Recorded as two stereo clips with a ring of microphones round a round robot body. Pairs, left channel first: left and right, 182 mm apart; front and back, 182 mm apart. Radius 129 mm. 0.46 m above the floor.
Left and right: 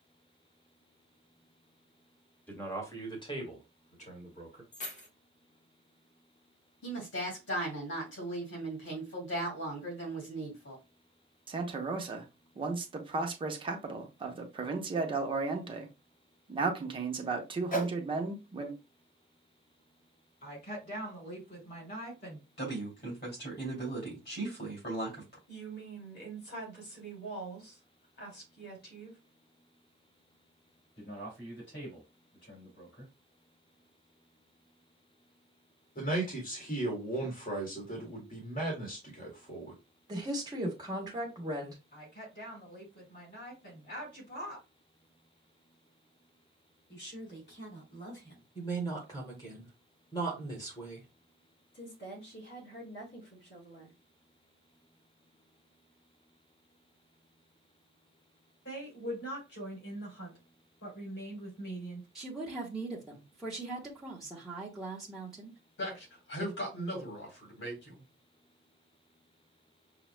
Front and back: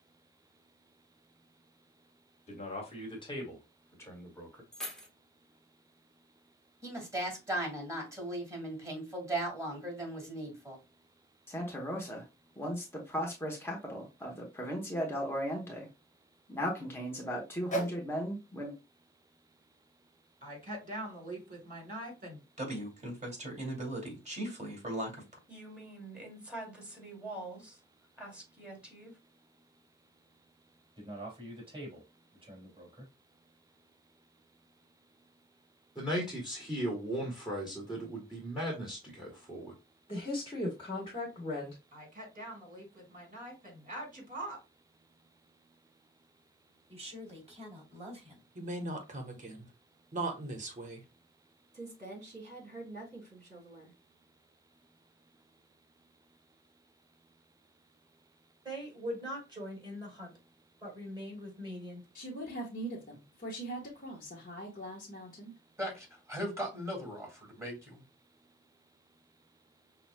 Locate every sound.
2.5 s a man speaking: 15° left, 1.4 m; by 4.6 s 85° left, 1.7 m
4.7 s keys jangling: 85° left, 0.9 m
6.8 s a woman speaking: 105° left, 2 m
11.5 s a man speaking: 65° right, 0.8 m
17.7 s a whoosh: 50° left, 1.1 m
20.4 s a woman speaking: 145° left, 2.5 m
22.6 s a man speaking: 130° left, 2.5 m
25.5 s a woman speaking: 95° left, 2.0 m
31.0 s a man speaking: 120° left, 3.5 m
36.0 s a man speaking: 95° left, 1.6 m
40.1 s a woman speaking: 40° right, 1.5 m
41.9 s a woman speaking: 140° left, 2 m
46.9 s a woman speaking: 125° left, 2.5 m
48.5 s a woman speaking: 155° left, 1.1 m
51.7 s a woman speaking: 135° left, 3 m
58.6 s a woman speaking: 115° left, 3 m
62.1 s a woman speaking: straight ahead, 1.1 m
65.8 s a man speaking: 105° left, 2.5 m